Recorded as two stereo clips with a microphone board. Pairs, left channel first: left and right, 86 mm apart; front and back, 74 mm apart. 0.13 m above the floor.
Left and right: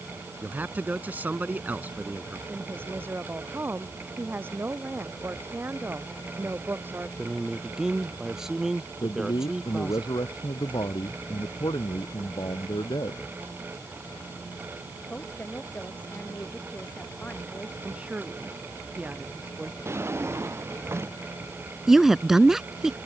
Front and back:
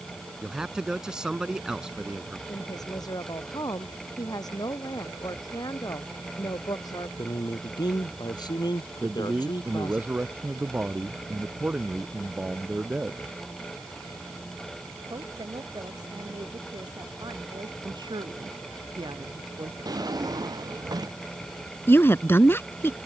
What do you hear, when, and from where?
0.4 s a man speaking: 115° right
2.5 s a woman speaking: 25° right
7.2 s a man speaking: 5° right
9.0 s a man speaking: 115° left
15.1 s a woman speaking: 160° left
17.8 s a woman speaking: 165° right
19.9 s a drawer: 150° right
21.9 s a woman speaking: 10° right